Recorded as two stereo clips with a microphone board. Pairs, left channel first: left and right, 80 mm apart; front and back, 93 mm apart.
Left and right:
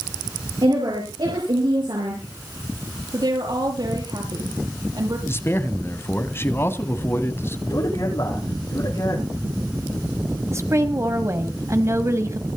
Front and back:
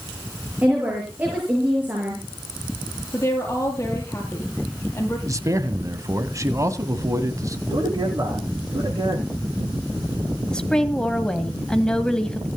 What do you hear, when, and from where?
0.6 s a woman speaking: 105° right, 6 m
3.1 s a woman speaking: 65° right, 6 m
5.3 s a man speaking: 135° left, 1.6 m
7.7 s a man speaking: 125° left, 10 m
10.5 s a woman speaking: 75° right, 1.4 m